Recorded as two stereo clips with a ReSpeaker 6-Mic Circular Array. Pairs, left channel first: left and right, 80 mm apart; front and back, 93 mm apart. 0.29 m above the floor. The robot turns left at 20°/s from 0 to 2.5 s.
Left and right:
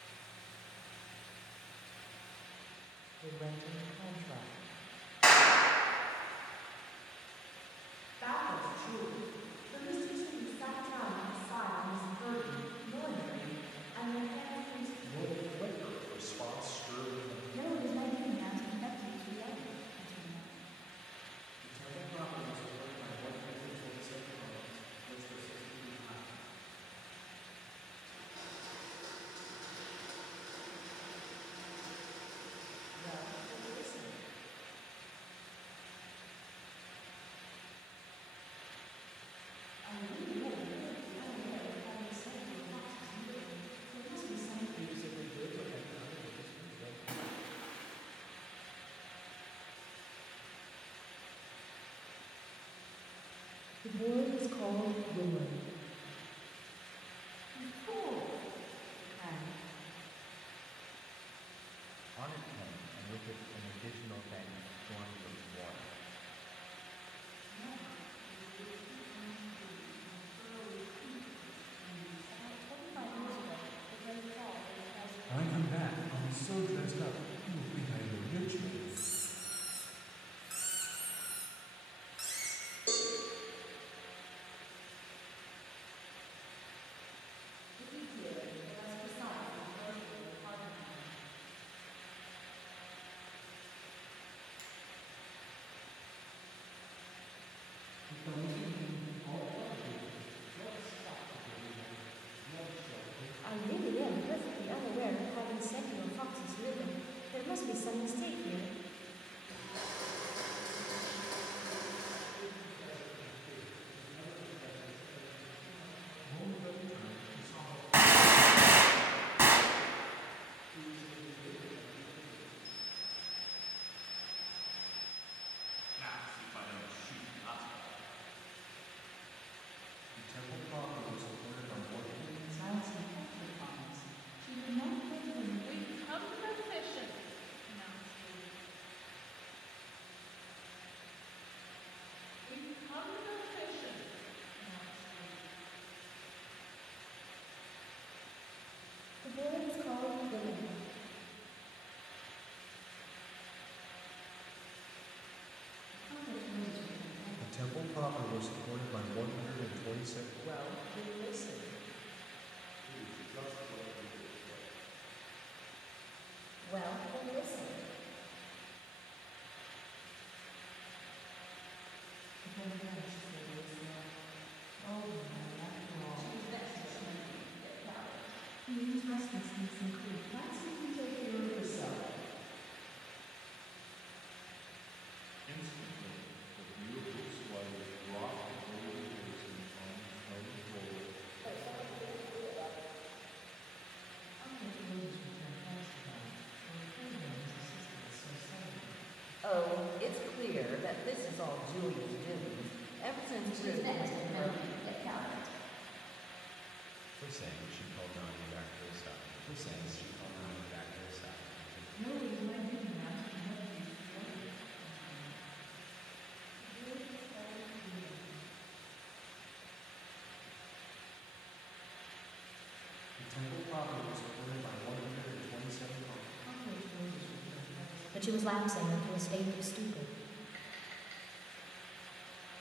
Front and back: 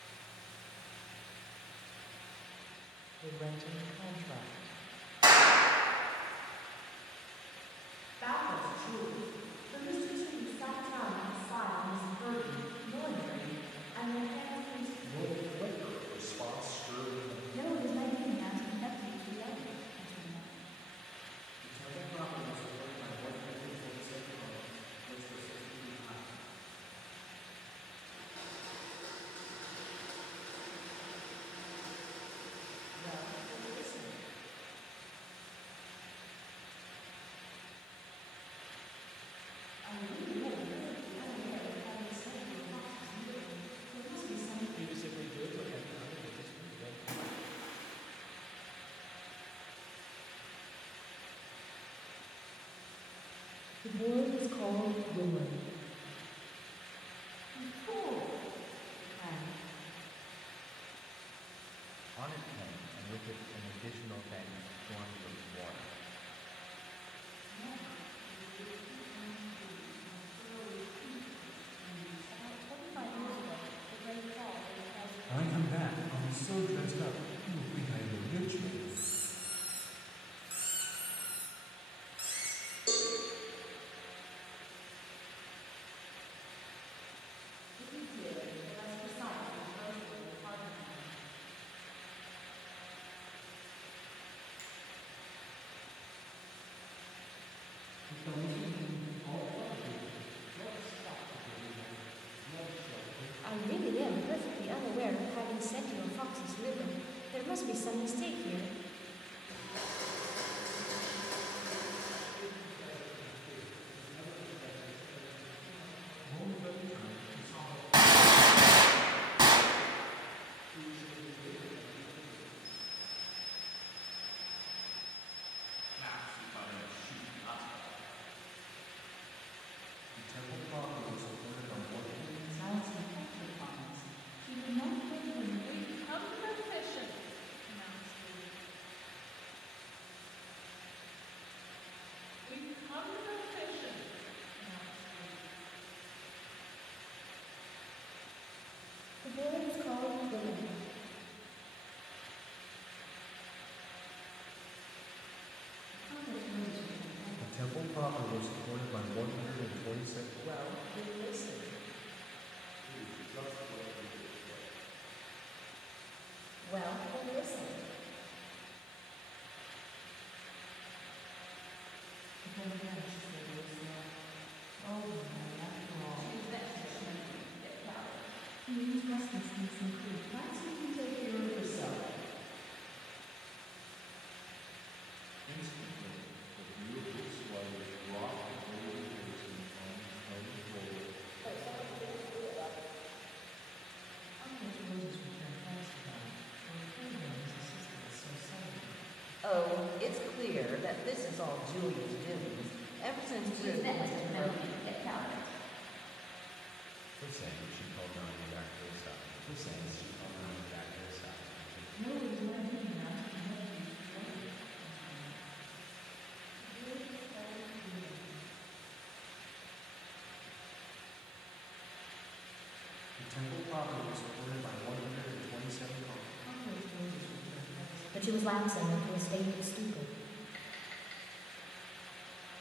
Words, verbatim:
The renting contract. That was true. The mistress who sat down beside Miss Burton, knowingly, and the hands no quicker response screwed. No, there's nothing now to connect you to the other. The target property was supported by one hundred forty-seven dollars, which was sixty-three times. Now, listen. I really know that the other way of having several boxes in there. There must be something. Because if we do it, we'll have to have it. The boy was called Woodward. Cool. And on its head, and with it an additional bank formed of water. I come back, I'm so dressed up, you will think I'm a rich man. I really am perfectly unaware of having sent you a fox's ribbon. There must be some mistake here. The boy is called William. The temple proper was supported by one hundred forty-six. Well, we listen. Well, we listen. Oh, these restlessness include classes you take care of yourself. Instantly, the beautiful swallow dropped the golden person on the floor. Oh, it's clear that this is all Julia's doing. Ever since Ruth has been married at Calvert. For saying she called Donnie back to her side. For saying she called Donnie back to her side. No, it's not even that. The temple property was supported by one hundred twenty-seven homes. But she was lapsing into a state of stupor.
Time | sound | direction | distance
3.2 | a woman speaking | 80° right | 1.0 m
5.2 | a clap | 170° left | 1.9 m
8.2 | a woman speaking | 45° left | 4 m
15.0 | a man speaking | 175° left | 1.7 m
17.5 | a woman speaking | 55° right | 2 m
21.6 | a man speaking | 55° right | 3 m
28.1 | a blender | 70° right | 3 m
32.9 | a woman speaking | 135° right | 1.8 m
39.8 | a woman speaking | 55° left | 3 m
44.8 | a man speaking | 90° right | 1.4 m
47.1 | a splash | 25° left | 1.2 m
53.8 | a woman speaking | 40° left | 0.9 m
57.5 | a woman speaking | 30° right | 1.7 m
62.2 | a man speaking | 110° right | 0.9 m
67.5 | a woman speaking | straight ahead | 3 m
72.3 | a woman speaking | 110° right | 1.4 m
75.3 | a man speaking | 45° left | 1.3 m
78.9 | a squeak | 175° right | 1.5 m
82.9 | a cowbell | 20° left | 3 m
87.8 | a woman speaking | 100° right | 3 m
94.6 | a finger snap | 60° right | 3 m
98.1 | a man speaking | 60° right | 2 m
99.5 | a man speaking | 110° right | 1.8 m
103.4 | a woman speaking | 90° left | 1.0 m
109.5 | a blender | 70° right | 3.5 m
112.3 | a man speaking | 55° right | 3 m
116.2 | a man speaking | 70° left | 2.5 m
117.9 | a gunshot | 145° right | 0.5 m
120.7 | a man speaking | 135° right | 3.5 m
122.6 | an alarm clock | 115° right | 3.5 m
126.0 | a man speaking | 10° left | 2.5 m
130.2 | a man speaking | 160° right | 1.9 m
132.2 | a woman speaking | 60° right | 2 m
135.7 | a woman speaking | 25° right | 1.3 m
142.4 | a woman speaking | 125° left | 1.7 m
149.2 | a woman speaking | 55° right | 1.3 m
155.9 | a woman speaking | 10° left | 2.5 m
157.4 | a man speaking | straight ahead | 0.9 m
160.3 | a woman speaking | 170° left | 1.2 m
162.8 | a man speaking | 45° right | 2 m
166.6 | a woman speaking | 55° left | 1.5 m
172.4 | a woman speaking | 105° left | 2.0 m
176.2 | a woman speaking | 70° right | 3 m
178.7 | a woman speaking | 170° left | 2.5 m
180.3 | a woman speaking | 70° left | 1.8 m
185.5 | a man speaking | 160° right | 2 m
191.4 | a microwave | 80° right | 1.3 m
194.2 | a woman speaking | 90° left | 1.9 m
199.4 | a woman speaking | 65° left | 0.9 m
203.5 | a woman speaking | 65° right | 2.5 m
207.2 | a man speaking | 20° right | 0.9 m
209.4 | a man speaking | 10° left | 1.6 m
212.0 | a woman speaking | 155° right | 3 m
216.6 | a woman speaking | 130° right | 1.8 m
223.2 | a man speaking | 95° left | 1.6 m
226.3 | a woman speaking | 35° right | 1.9 m
228.1 | a woman speaking | 10° left | 1.0 m
230.5 | tapping | 65° right | 1.8 m